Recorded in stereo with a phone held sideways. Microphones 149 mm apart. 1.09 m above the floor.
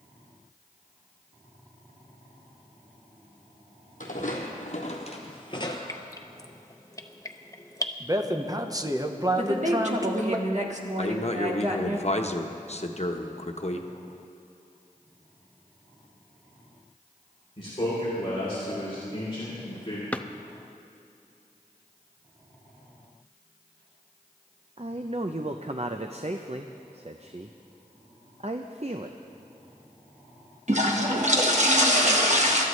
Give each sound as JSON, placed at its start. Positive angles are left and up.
{"t": 4.0, "sound": "footsteps", "side_deg": 60, "distance_m": 2.5}
{"t": 5.9, "sound": "dripping", "side_deg": 20, "distance_m": 0.7}
{"t": 8.0, "sound": "a man speaking", "side_deg": -25, "distance_m": 0.9}
{"t": 9.4, "sound": "a woman speaking", "side_deg": -50, "distance_m": 1.8}
{"t": 11.0, "sound": "a man speaking", "side_deg": 45, "distance_m": 1.0}
{"t": 17.6, "sound": "a man speaking", "side_deg": 35, "distance_m": 3.0}
{"t": 20.1, "sound": "a drawer", "side_deg": 10, "distance_m": 0.5}
{"t": 24.8, "sound": "a man speaking", "side_deg": -45, "distance_m": 0.5}
{"t": 30.7, "sound": "a toilet flushing", "side_deg": -50, "distance_m": 1.3}